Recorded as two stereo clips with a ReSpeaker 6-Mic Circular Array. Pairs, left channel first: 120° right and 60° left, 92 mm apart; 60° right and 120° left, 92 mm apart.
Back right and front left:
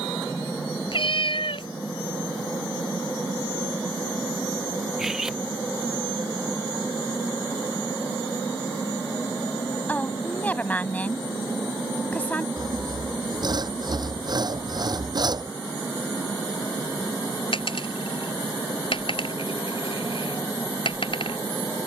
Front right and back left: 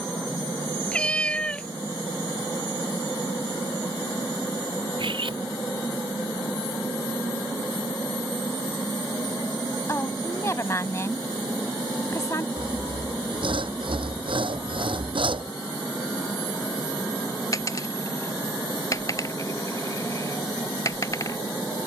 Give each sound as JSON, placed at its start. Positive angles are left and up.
{"t": 0.9, "sound": "a cat meowing", "azimuth_deg": -135}
{"t": 5.0, "sound": "cutlery clinking", "azimuth_deg": 145}
{"t": 9.9, "sound": "a woman speaking", "azimuth_deg": -65}
{"t": 12.6, "sound": "sawing", "azimuth_deg": 100}
{"t": 17.5, "sound": "a dropped coin", "azimuth_deg": -110}